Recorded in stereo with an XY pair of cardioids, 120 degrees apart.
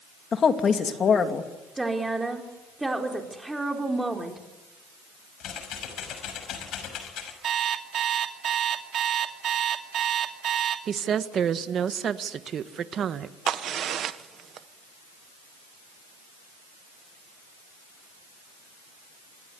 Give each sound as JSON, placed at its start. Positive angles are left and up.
{"t": 0.3, "sound": "a woman speaking", "azimuth_deg": 40, "distance_m": 2.5}
{"t": 1.8, "sound": "a woman speaking", "azimuth_deg": -10, "distance_m": 4.0}
{"t": 5.4, "sound": "typing on a keyboard", "azimuth_deg": 65, "distance_m": 5.5}
{"t": 7.4, "sound": "an alarm clock", "azimuth_deg": -55, "distance_m": 2.5}
{"t": 10.9, "sound": "a woman speaking", "azimuth_deg": -50, "distance_m": 1.4}
{"t": 13.5, "sound": "a crack", "azimuth_deg": -50, "distance_m": 1.4}